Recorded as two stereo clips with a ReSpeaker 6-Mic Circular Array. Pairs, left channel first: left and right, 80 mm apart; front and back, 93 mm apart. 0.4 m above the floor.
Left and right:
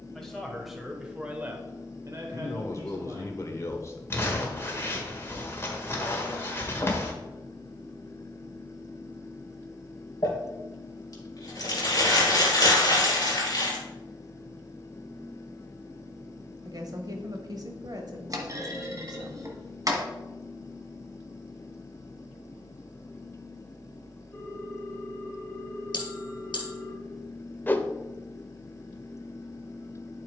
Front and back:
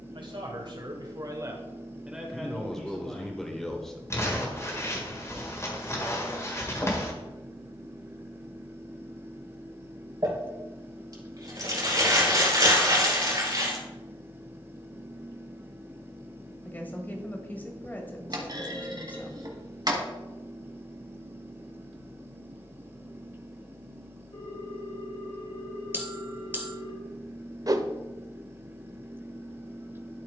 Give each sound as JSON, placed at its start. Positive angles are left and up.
{"t": 0.1, "sound": "a man speaking", "azimuth_deg": 170, "distance_m": 2.0}
{"t": 2.3, "sound": "a man speaking", "azimuth_deg": 85, "distance_m": 1.0}
{"t": 4.1, "sound": "crumpling", "azimuth_deg": 45, "distance_m": 1.6}
{"t": 10.2, "sound": "crumpling", "azimuth_deg": 130, "distance_m": 2.5}
{"t": 16.6, "sound": "a woman speaking", "azimuth_deg": -65, "distance_m": 1.5}
{"t": 18.3, "sound": "a clunk", "azimuth_deg": -140, "distance_m": 1.4}
{"t": 24.3, "sound": "a ringtone", "azimuth_deg": -35, "distance_m": 4.0}
{"t": 25.9, "sound": "a bell", "azimuth_deg": 115, "distance_m": 2.0}
{"t": 27.7, "sound": "a whoosh", "azimuth_deg": 145, "distance_m": 0.6}